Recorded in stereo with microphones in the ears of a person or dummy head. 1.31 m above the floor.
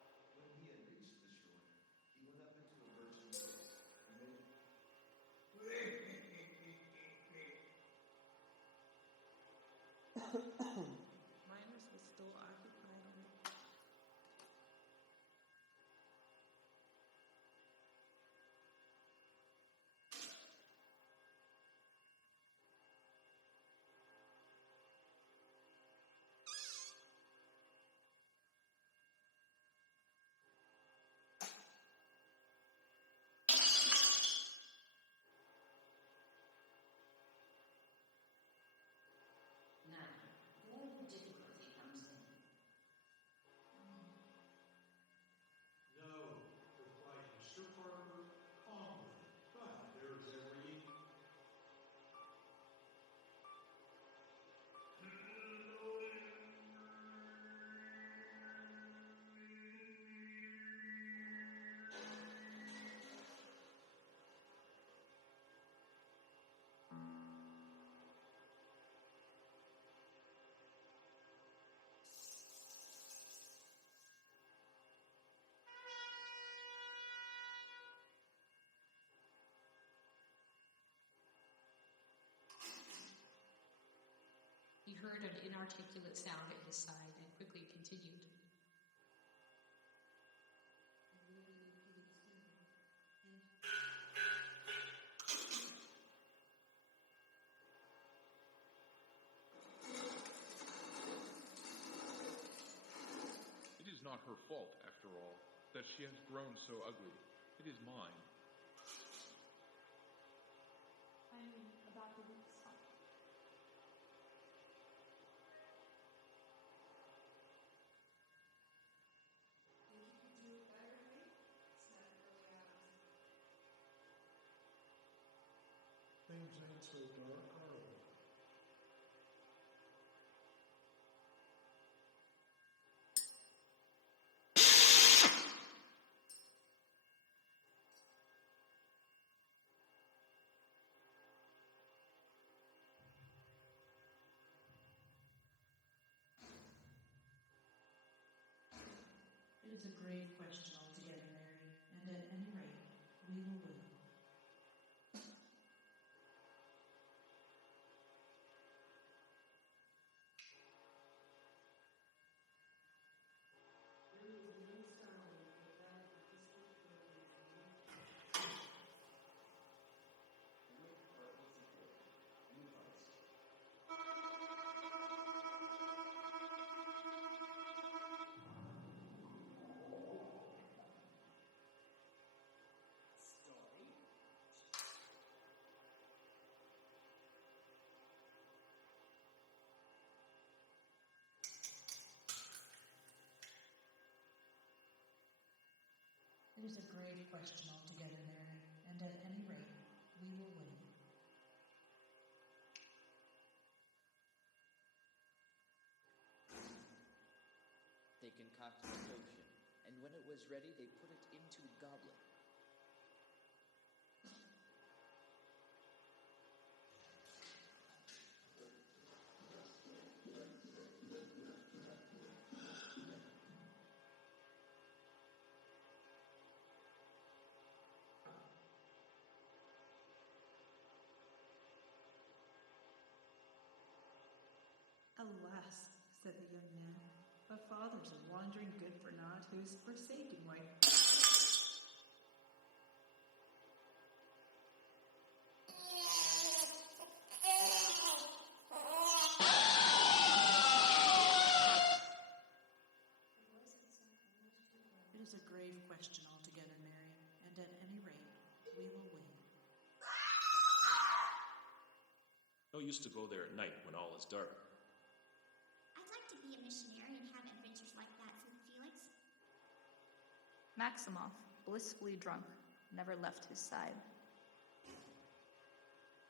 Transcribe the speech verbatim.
When he had reached the shore, he went up into a birchen bush and waited. Miners was still occupied in it. Now, where the difficulty comes in. No, replied Mister Parker, calmly, but there's every... He heard an inarticulate sound at his side and quickly continued. It is not her fault, after all, that she has grown so ugly. It is mine. I mean, about the weak spot. Things ain't so dark, are they? It is a grave question altogether, Mary, and at any rate, we will win. It is a grave question altogether, Mary, and at any rate, we will win. They concocted a potion, and when it was ready, they put it into a goblet. Alas, said the young man, a father's a wandering good for naught whose forsaken wife. It is a grave question altogether, Mary, and at any rate, we will win. No use to go there at night when all is dark. Be a missionary and have adventures like that, Saint Felix. Maximoff, blissfully drunk, never left his side.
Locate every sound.
0.3 s a man speaking: 50° left (ahead or behind), 4.5 m
3.3 s a chime: 60° left (ahead or behind), 1.9 m
5.5 s laughter: 85° left, 4 m
10.2 s a cough: 15° right (ahead or behind), 0.5 m
11.4 s a woman speaking: 55° right (ahead or behind), 0.8 m
13.4 s keys jangling: 45° left (ahead or behind), 0.6 m
20.1 s a gunshot: 65° right (ahead or behind), 1.7 m
26.5 s a cupboard door: 65° right (ahead or behind), 0.5 m
31.4 s dishes clattering: 50° left (ahead or behind), 0.6 m
33.5 s breaking glass: 5° right (ahead or behind), 1.7 m
39.8 s a woman speaking: 25° right (ahead or behind), 4.5 m
43.7 s a ringtone: 40° left (ahead or behind), 4.5 m
45.9 s a man speaking: 30° left (ahead or behind), 3.5 m
50.9 s a camera shutter: 20° left (ahead or behind), 0.5 m
54.9 s singing: 60° left (ahead or behind), 4.5 m
61.9 s crushing: 35° left (ahead or behind), 4.5 m
66.9 s a piano: 80° left, 0.8 m
72.0 s a rattle: 40° left (ahead or behind), 6 m
75.7 s a trumpet: 80° right, 3.5 m
82.5 s tape being pulled: 45° right (ahead or behind), 3 m
84.9 s a woman speaking: 75° left (ahead or behind), 1.7 m
91.1 s a woman speaking: 45° right (ahead or behind), 2 m
93.6 s hammering: 55° right (ahead or behind), 2.5 m
95.2 s tape being pulled: 40° right (ahead or behind), 1.5 m
99.5 s crushing: 55° left (ahead or behind), 1.7 m
103.8 s a man speaking: 5° right (ahead or behind), 0.5 m
108.8 s tape being pulled: 35° right (ahead or behind), 4.5 m
111.3 s a woman speaking: 15° left (ahead or behind), 1.2 m
115.5 s a flute: 50° left (ahead or behind), 1.4 m
119.9 s a woman speaking: 45° right (ahead or behind), 2 m
126.3 s a man speaking: 75° right (ahead or behind), 1.3 m
133.2 s tapping: 60° left (ahead or behind), 0.7 m
134.6 s a drill: 35° left (ahead or behind), 0.5 m
136.3 s tapping: 75° left (ahead or behind), 4.5 m
143.0 s an explosion: centre (ahead or behind), 6 m
146.4 s knocking: 40° left (ahead or behind), 5.5 m
149.6 s a woman speaking: 5° right (ahead or behind), 5 m
155.1 s a snare drum: 45° right (ahead or behind), 1.1 m
160.4 s a finger snap: 30° right (ahead or behind), 1.7 m
164.1 s a woman speaking: 50° right (ahead or behind), 6 m
167.9 s a door slam: 75° right (ahead or behind), 2 m
170.7 s a man speaking: 45° left (ahead or behind), 2 m
173.9 s a violin: 65° right (ahead or behind), 0.9 m
178.4 s a splash: 60° left (ahead or behind), 3 m
183.1 s a man speaking: 45° left (ahead or behind), 1.6 m
184.7 s a clap: 90° left, 2.0 m
191.4 s a pop: 70° right (ahead or behind), 1.9 m
196.6 s a woman speaking: 20° right (ahead or behind), 1.9 m
202.7 s a finger snap: 65° left (ahead or behind), 1.5 m
206.5 s knocking: 90° left, 4.5 m
208.2 s a man speaking: 5° left (ahead or behind), 0.6 m
214.2 s a snare drum: 25° right (ahead or behind), 3 m
216.9 s footsteps: 80° left, 6 m; by 223.5 s 55° left (ahead or behind), 10.5 m
222.5 s a gasp: 30° left (ahead or behind), 5.5 m
228.2 s knocking: 60° right (ahead or behind), 3.5 m
235.2 s a woman speaking: 75° right (ahead or behind), 0.7 m
240.8 s breaking glass: 50° right (ahead or behind), 0.9 m
245.7 s a baby crying: 45° right (ahead or behind), 1.0 m
249.4 s a scream: 25° left (ahead or behind), 0.8 m
253.4 s a woman speaking: 85° left, 4 m
255.1 s a woman speaking: 70° right (ahead or behind), 0.8 m
258.6 s a cowbell: 45° right (ahead or behind), 3 m
260.0 s a scream: 15° right (ahead or behind), 2.5 m
262.7 s a man speaking: 30° left (ahead or behind), 0.6 m
265.9 s a woman speaking: 70° right (ahead or behind), 1.2 m
270.8 s a woman speaking: 60° left (ahead or behind), 0.6 m
274.8 s knocking: 40° right (ahead or behind), 1.6 m